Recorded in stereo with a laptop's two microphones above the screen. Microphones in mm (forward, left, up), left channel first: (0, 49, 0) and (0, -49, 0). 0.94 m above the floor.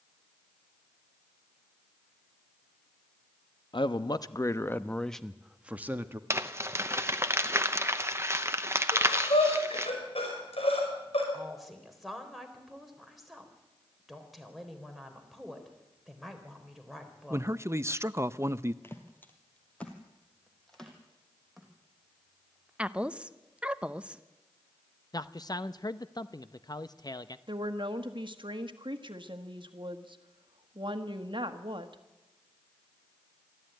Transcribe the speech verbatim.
I have a much greater admiration for Senator. I'll sing a song I composed myself. Don't tell anyone I'm a poet. They might want me to write a book. When Hercules struck off one of the apples, apples. Doctor Silence heard the thumping of the collie's tail again. There were known to be strange creatures in these woods. One knew not what.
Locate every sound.
3.7 s a man speaking: 55° left (ahead or behind), 1.1 m; by 6.2 s 25° right (ahead or behind), 1.4 m
6.3 s crumpling: 25° right (ahead or behind), 1.0 m
8.9 s breathing: 80° left, 5.5 m
11.3 s a woman speaking: centre (ahead or behind), 4 m
17.3 s a man speaking: 30° right (ahead or behind), 0.7 m
18.8 s footsteps: 25° left (ahead or behind), 1.5 m; by 22.7 s centre (ahead or behind), 4 m
22.8 s a woman speaking: 10° right (ahead or behind), 0.6 m
25.1 s a man speaking: 45° left (ahead or behind), 0.7 m
27.5 s a woman speaking: 55° right (ahead or behind), 1.3 m